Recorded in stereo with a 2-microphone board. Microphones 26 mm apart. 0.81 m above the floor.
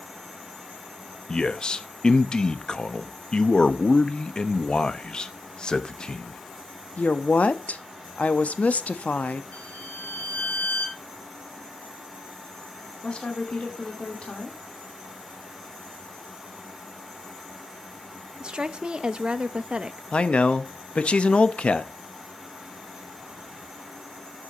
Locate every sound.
1.3 s a man speaking: 35° left (ahead or behind), 0.8 m
7.0 s a woman speaking: 65° left (ahead or behind), 0.8 m
9.5 s a violin: 85° left, 4 m
13.0 s a woman speaking: 40° left (ahead or behind), 3 m
18.4 s a woman speaking: 40° right (ahead or behind), 0.7 m
20.1 s a man speaking: 45° left (ahead or behind), 0.7 m